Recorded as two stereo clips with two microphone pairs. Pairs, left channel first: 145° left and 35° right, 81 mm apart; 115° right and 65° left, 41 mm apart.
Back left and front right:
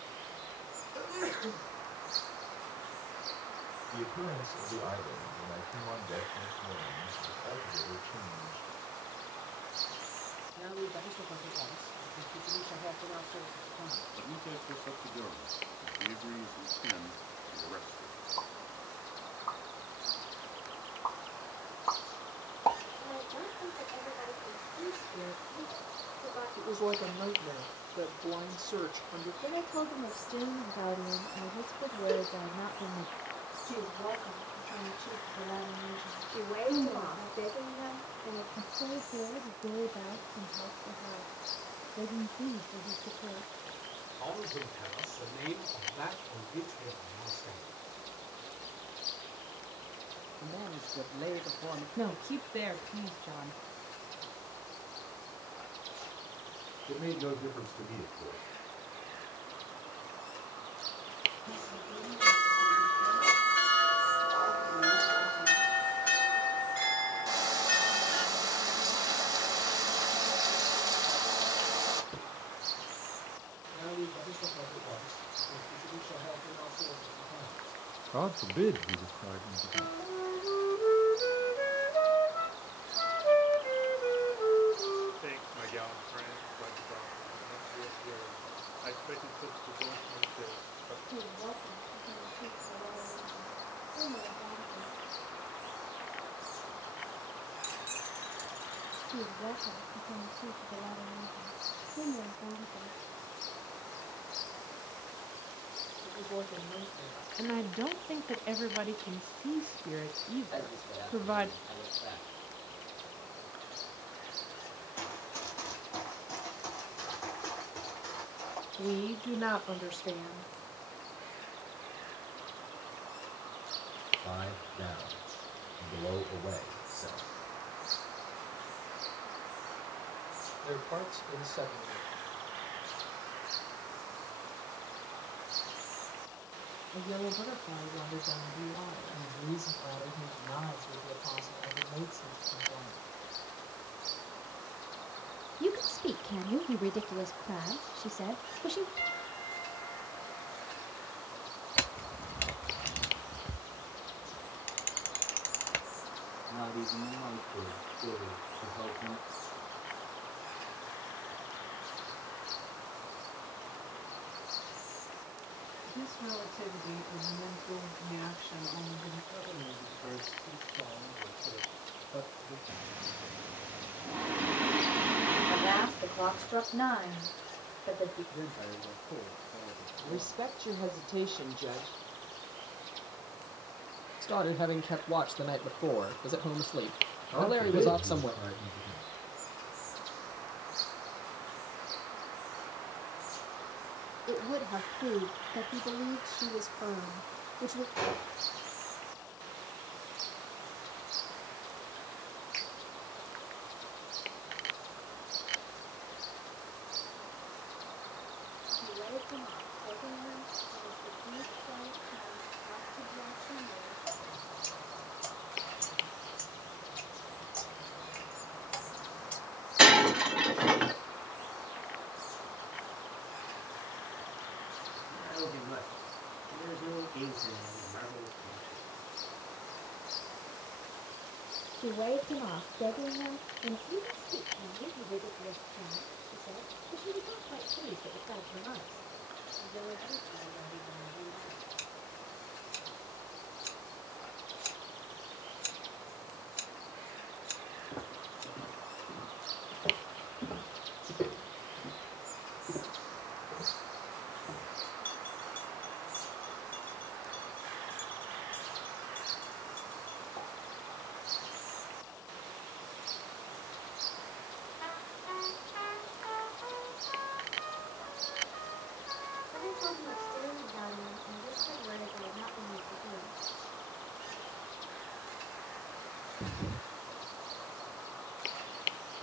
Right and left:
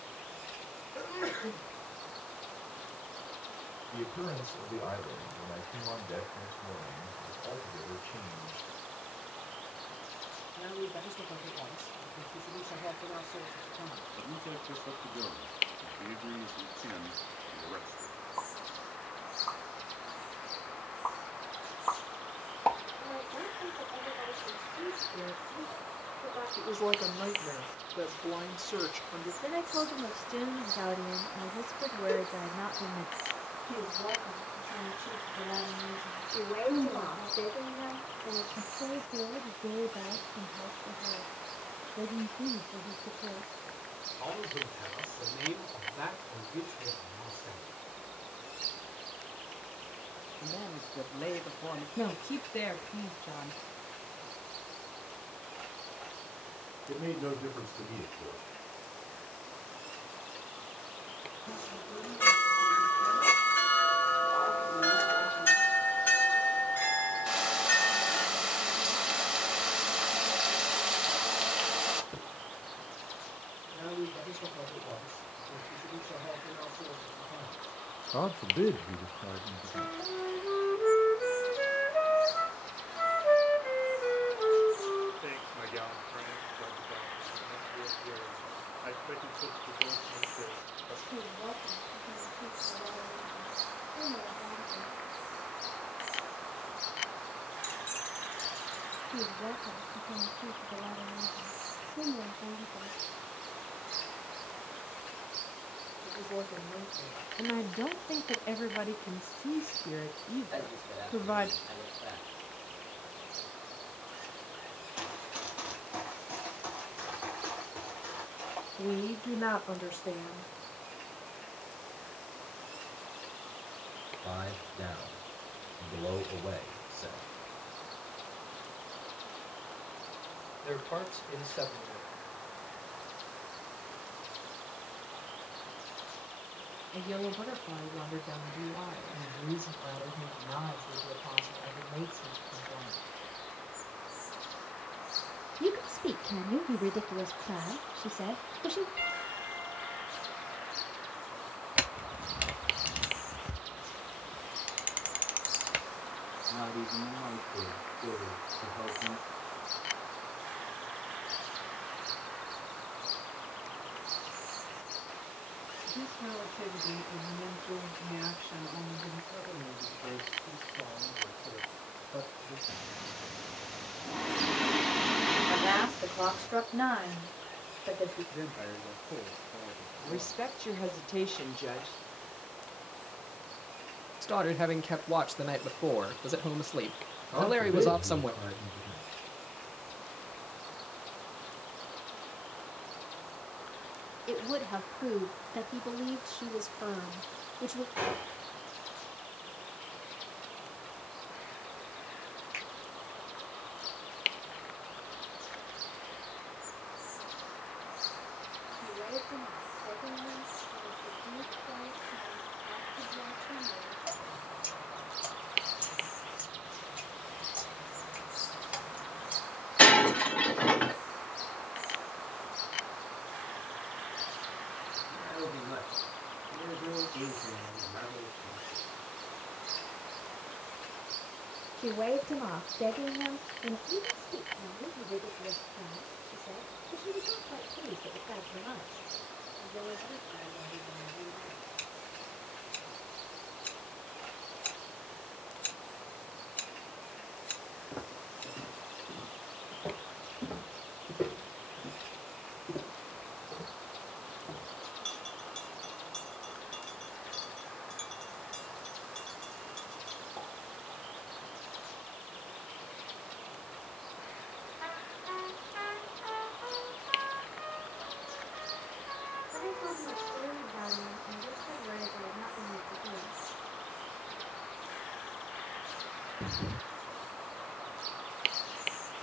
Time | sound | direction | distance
0.9 | a sneeze | 95° right | 1.2 m
3.9 | a man speaking | 100° right | 1.7 m
10.6 | a man speaking | 105° right | 1.0 m
14.2 | a man speaking | 80° left | 0.9 m
18.4 | a pop | straight behind | 0.9 m
23.0 | a woman speaking | 100° left | 4 m
26.6 | a woman speaking | 20° right | 0.8 m
29.4 | a woman speaking | 140° left | 0.8 m
32.1 | a cowbell | 130° right | 1.8 m
33.7 | a woman speaking | 75° left | 3 m
36.3 | a woman speaking | 150° right | 1.3 m
38.5 | a woman speaking | 95° left | 0.6 m
44.2 | a man speaking | 100° left | 4 m
50.4 | a man speaking | 70° right | 0.7 m
52.0 | a woman speaking | 95° right | 0.8 m
56.9 | a man speaking | 75° left | 1.5 m
61.5 | a chime | 145° right | 1.3 m
67.3 | frying | 5° right | 0.8 m
72.1 | a rattle | 115° right | 1.6 m
73.7 | a man speaking | 105° left | 4 m
78.1 | a man speaking | 115° right | 0.6 m
79.7 | a flute | 170° left | 1.2 m
85.2 | a man speaking | 35° left | 0.7 m
91.1 | a woman speaking | 120° left | 2 m
97.6 | keys jangling | 95° right | 1.2 m
99.1 | a woman speaking | 100° left | 0.6 m
106.0 | a woman speaking | 140° right | 1.7 m
107.4 | a woman speaking | 105° right | 0.6 m
110.5 | a man speaking | 105° left | 3 m
115.0 | running footsteps | 105° left | 1.5 m
118.8 | a woman speaking | 125° right | 1.0 m
124.2 | a man speaking | 90° left | 1.8 m
130.6 | a man speaking | 65° right | 1.3 m
136.9 | a woman speaking | 135° left | 1.2 m
139.1 | a woman speaking | 95° left | 1.2 m
145.6 | a woman speaking | 65° left | 0.5 m
149.0 | a piano | 100° left | 3 m
151.8 | a camera shutter | 90° left | 0.5 m
156.5 | a man speaking | 85° left | 1.7 m
165.9 | a woman speaking | 95° left | 2.5 m
169.3 | a man speaking | 70° left | 2.5 m
172.7 | breathing | 30° right | 0.5 m
175.5 | a woman speaking | 115° left | 2.5 m
178.3 | a man speaking | 160° left | 0.8 m
180.0 | a woman speaking | 50° right | 0.8 m
184.2 | a man speaking | 155° left | 0.7 m
187.3 | a man speaking | 80° left | 3.5 m
194.3 | a woman speaking | 5° right | 0.6 m
197.9 | a gunshot | 105° left | 3.5 m
202.5 | a finger snap | 70° left | 3 m
208.8 | a woman speaking | 70° left | 2.5 m
214.1 | dripping | 80° left | 1.2 m
219.8 | breaking glass | 105° right | 0.7 m
225.1 | a man speaking | 85° left | 3.5 m
231.8 | a woman speaking | 145° left | 0.6 m
233.9 | a woman speaking | 80° left | 3.5 m
239.6 | a woman speaking | 105° left | 3 m
241.8 | scissors | 85° right | 2.0 m
247.9 | footsteps | 110° left | 2.5 m
254.8 | a bell | straight behind | 0.5 m
260.4 | a pop | 115° left | 1.9 m
264.8 | a trumpet | 95° left | 1.3 m
269.5 | a woman speaking | 90° left | 3 m
276.4 | a thud | 70° left | 3 m